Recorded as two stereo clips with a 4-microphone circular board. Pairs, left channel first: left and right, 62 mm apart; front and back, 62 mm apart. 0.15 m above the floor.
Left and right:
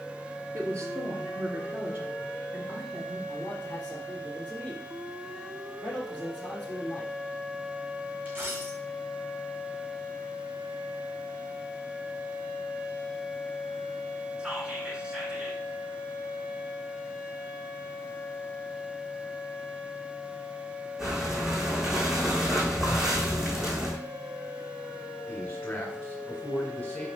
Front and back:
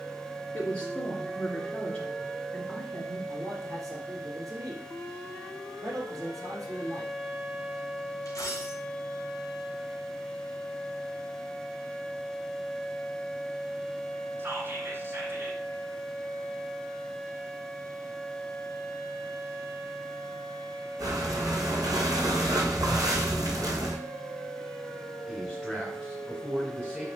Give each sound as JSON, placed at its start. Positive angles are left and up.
{"t": 0.5, "sound": "a woman speaking", "azimuth_deg": -65, "distance_m": 2.0}
{"t": 3.3, "sound": "a man speaking", "azimuth_deg": 155, "distance_m": 3.5}
{"t": 8.2, "sound": "a dropped coin", "azimuth_deg": -30, "distance_m": 1.7}
{"t": 14.4, "sound": "whispering", "azimuth_deg": -155, "distance_m": 1.4}
{"t": 21.0, "sound": "breathing", "azimuth_deg": -175, "distance_m": 1.9}
{"t": 25.3, "sound": "a man speaking", "azimuth_deg": 130, "distance_m": 1.7}